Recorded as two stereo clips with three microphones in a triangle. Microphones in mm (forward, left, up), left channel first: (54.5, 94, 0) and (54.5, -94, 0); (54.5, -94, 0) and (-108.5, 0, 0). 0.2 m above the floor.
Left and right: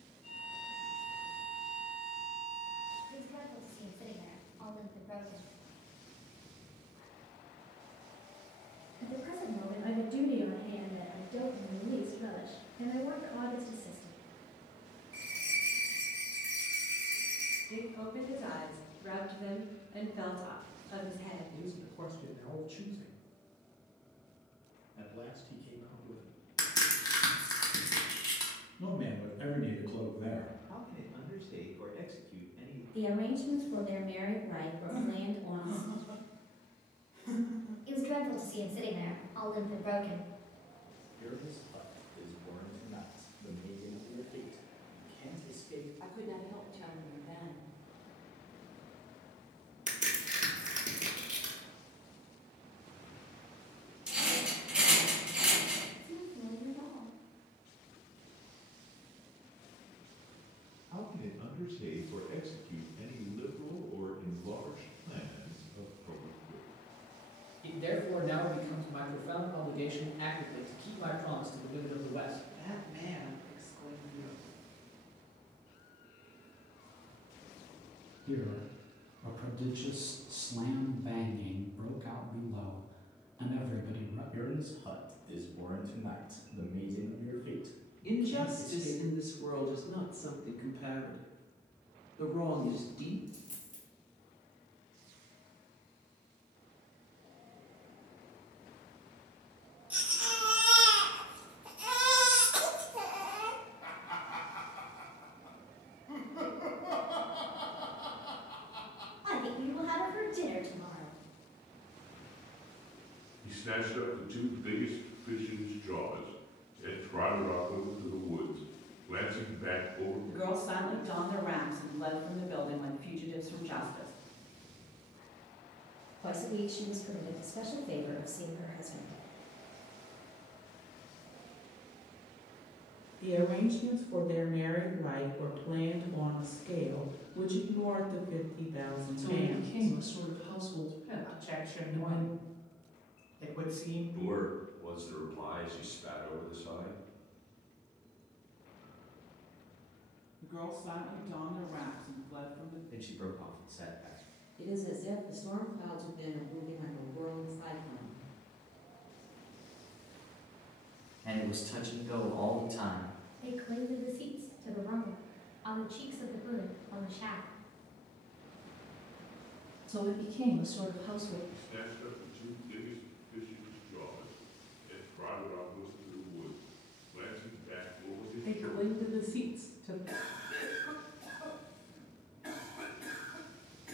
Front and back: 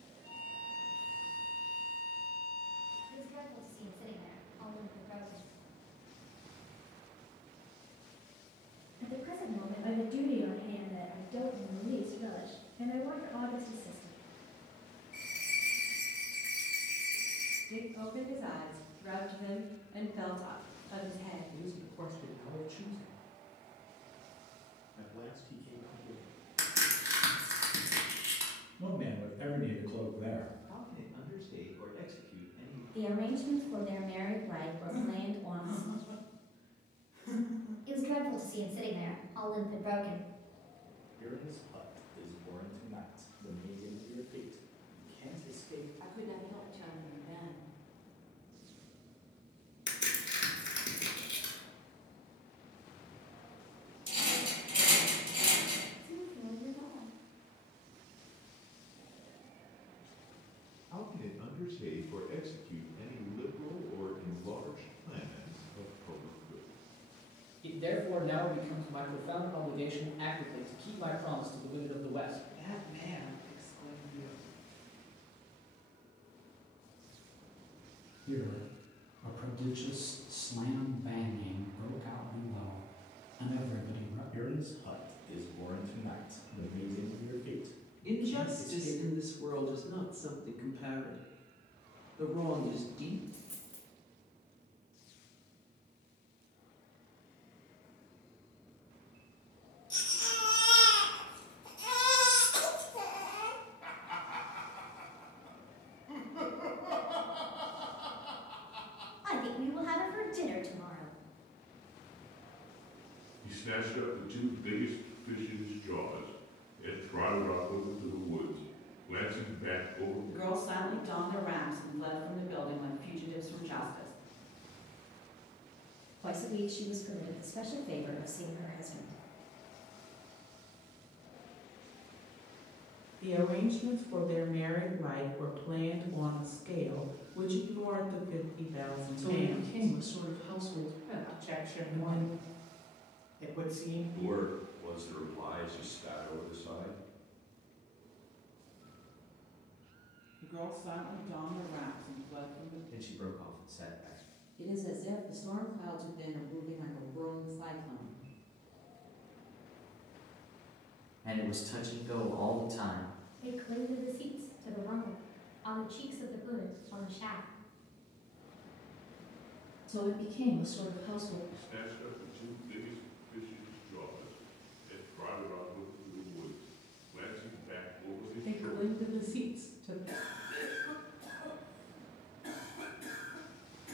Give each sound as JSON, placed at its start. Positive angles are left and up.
{"t": 0.2, "sound": "a violin", "azimuth_deg": -40, "distance_m": 0.8}
{"t": 3.1, "sound": "a woman speaking", "azimuth_deg": 20, "distance_m": 1.6}
{"t": 9.0, "sound": "a woman speaking", "azimuth_deg": 110, "distance_m": 2.0}
{"t": 15.1, "sound": "a bell", "azimuth_deg": -35, "distance_m": 1.1}
{"t": 17.7, "sound": "a woman speaking", "azimuth_deg": 115, "distance_m": 1.5}
{"t": 21.5, "sound": "a man speaking", "azimuth_deg": 40, "distance_m": 1.7}
{"t": 26.6, "sound": "a crack", "azimuth_deg": 110, "distance_m": 0.7}
{"t": 28.8, "sound": "a man speaking", "azimuth_deg": 115, "distance_m": 1.9}
{"t": 30.7, "sound": "a man speaking", "azimuth_deg": -40, "distance_m": 1.2}
{"t": 32.9, "sound": "a woman speaking", "azimuth_deg": 65, "distance_m": 1.8}
{"t": 34.9, "sound": "laughter", "azimuth_deg": 35, "distance_m": 1.3}
{"t": 37.9, "sound": "a woman speaking", "azimuth_deg": 100, "distance_m": 1.8}
{"t": 41.2, "sound": "a man speaking", "azimuth_deg": 95, "distance_m": 1.0}
{"t": 46.0, "sound": "a woman speaking", "azimuth_deg": 125, "distance_m": 1.5}
{"t": 49.9, "sound": "a crack", "azimuth_deg": -45, "distance_m": 0.9}
{"t": 54.1, "sound": "a rattle", "azimuth_deg": -170, "distance_m": 0.8}
{"t": 56.0, "sound": "a woman speaking", "azimuth_deg": 50, "distance_m": 1.2}
{"t": 60.9, "sound": "a man speaking", "azimuth_deg": -90, "distance_m": 1.4}
{"t": 67.6, "sound": "a man speaking", "azimuth_deg": 110, "distance_m": 1.4}
{"t": 72.5, "sound": "a woman speaking", "azimuth_deg": -30, "distance_m": 1.8}
{"t": 78.3, "sound": "a man speaking", "azimuth_deg": -65, "distance_m": 1.6}
{"t": 84.3, "sound": "a man speaking", "azimuth_deg": -35, "distance_m": 1.6}
{"t": 88.0, "sound": "a woman speaking", "azimuth_deg": 80, "distance_m": 1.9}
{"t": 93.3, "sound": "a dropped coin", "azimuth_deg": 45, "distance_m": 1.0}
{"t": 99.9, "sound": "a baby crying", "azimuth_deg": -20, "distance_m": 0.8}
{"t": 103.8, "sound": "laughter", "azimuth_deg": 50, "distance_m": 1.1}
{"t": 109.2, "sound": "a woman speaking", "azimuth_deg": -115, "distance_m": 1.2}
{"t": 113.4, "sound": "a man speaking", "azimuth_deg": -35, "distance_m": 1.3}
{"t": 120.3, "sound": "a woman speaking", "azimuth_deg": 30, "distance_m": 1.5}
{"t": 126.2, "sound": "a woman speaking", "azimuth_deg": 120, "distance_m": 1.3}
{"t": 133.2, "sound": "a woman speaking", "azimuth_deg": 75, "distance_m": 1.3}
{"t": 139.2, "sound": "a woman speaking", "azimuth_deg": 60, "distance_m": 1.6}
{"t": 141.2, "sound": "a man speaking", "azimuth_deg": 105, "distance_m": 1.6}
{"t": 144.1, "sound": "a man speaking", "azimuth_deg": 110, "distance_m": 1.3}
{"t": 150.4, "sound": "a woman speaking", "azimuth_deg": 115, "distance_m": 2.0}
{"t": 152.9, "sound": "a man speaking", "azimuth_deg": 15, "distance_m": 1.6}
{"t": 154.6, "sound": "a woman speaking", "azimuth_deg": 115, "distance_m": 1.3}
{"t": 161.2, "sound": "a man speaking", "azimuth_deg": -160, "distance_m": 1.2}
{"t": 163.4, "sound": "a woman speaking", "azimuth_deg": -60, "distance_m": 1.2}
{"t": 169.9, "sound": "a woman speaking", "azimuth_deg": -45, "distance_m": 1.8}
{"t": 171.5, "sound": "a man speaking", "azimuth_deg": 55, "distance_m": 1.6}
{"t": 178.4, "sound": "a woman speaking", "azimuth_deg": 160, "distance_m": 1.1}
{"t": 180.1, "sound": "a cough", "azimuth_deg": -10, "distance_m": 1.2}